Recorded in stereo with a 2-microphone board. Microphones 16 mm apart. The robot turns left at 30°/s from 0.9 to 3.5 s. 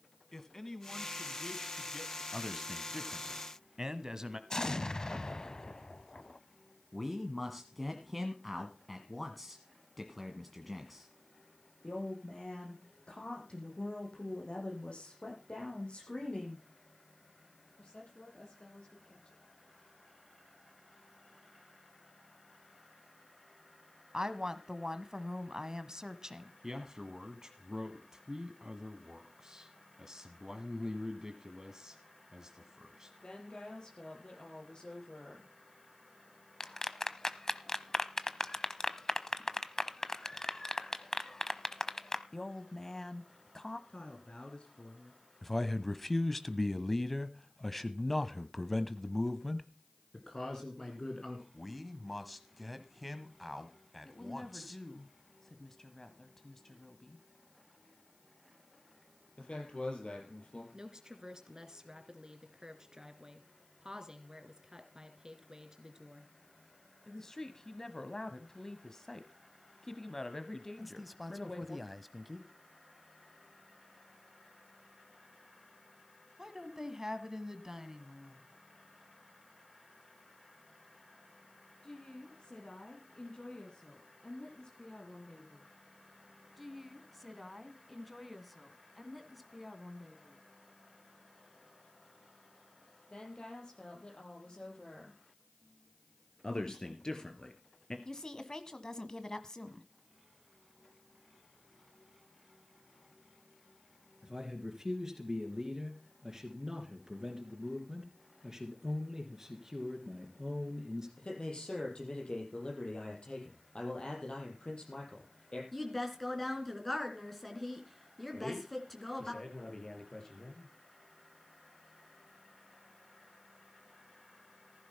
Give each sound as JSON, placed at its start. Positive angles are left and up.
{"t": 0.3, "sound": "a man speaking", "azimuth_deg": 40, "distance_m": 1.6}
{"t": 2.3, "sound": "a man speaking", "azimuth_deg": -35, "distance_m": 1.2}
{"t": 4.5, "sound": "an explosion", "side_deg": 40, "distance_m": 0.5}
{"t": 6.9, "sound": "a man speaking", "side_deg": 0, "distance_m": 1.6}
{"t": 11.8, "sound": "a woman speaking", "side_deg": 80, "distance_m": 8.0}
{"t": 17.8, "sound": "a woman speaking", "side_deg": 80, "distance_m": 8.0}
{"t": 24.1, "sound": "a woman speaking", "side_deg": -35, "distance_m": 1.2}
{"t": 26.6, "sound": "a man speaking", "side_deg": -30, "distance_m": 1.5}
{"t": 33.2, "sound": "a woman speaking", "side_deg": 55, "distance_m": 6.5}
{"t": 36.6, "sound": "a clap", "side_deg": 25, "distance_m": 0.9}
{"t": 42.3, "sound": "a woman speaking", "side_deg": 25, "distance_m": 1.1}
{"t": 43.9, "sound": "a man speaking", "side_deg": 60, "distance_m": 2.5}
{"t": 45.4, "sound": "a man speaking", "side_deg": 10, "distance_m": 1.0}
{"t": 50.1, "sound": "a man speaking", "side_deg": 30, "distance_m": 2.5}
{"t": 51.5, "sound": "a man speaking", "side_deg": 0, "distance_m": 1.6}
{"t": 54.0, "sound": "a woman speaking", "side_deg": 20, "distance_m": 1.6}
{"t": 59.4, "sound": "a man speaking", "side_deg": 70, "distance_m": 5.5}
{"t": 60.7, "sound": "a woman speaking", "side_deg": -35, "distance_m": 2.5}
{"t": 67.1, "sound": "a woman speaking", "side_deg": 25, "distance_m": 1.0}
{"t": 70.8, "sound": "a man speaking", "side_deg": 0, "distance_m": 1.0}
{"t": 76.4, "sound": "a woman speaking", "side_deg": -30, "distance_m": 1.7}
{"t": 81.8, "sound": "a woman speaking", "side_deg": 55, "distance_m": 2.5}
{"t": 86.6, "sound": "a woman speaking", "side_deg": 0, "distance_m": 2.5}
{"t": 93.1, "sound": "a woman speaking", "side_deg": 60, "distance_m": 6.5}
{"t": 96.4, "sound": "a man speaking", "side_deg": 40, "distance_m": 3.0}
{"t": 98.0, "sound": "a woman speaking", "side_deg": 35, "distance_m": 1.5}
{"t": 104.2, "sound": "a man speaking", "side_deg": -25, "distance_m": 3.0}
{"t": 111.2, "sound": "a man speaking", "side_deg": 60, "distance_m": 6.0}
{"t": 115.7, "sound": "a woman speaking", "side_deg": 10, "distance_m": 3.0}
{"t": 118.3, "sound": "a man speaking", "side_deg": 35, "distance_m": 5.0}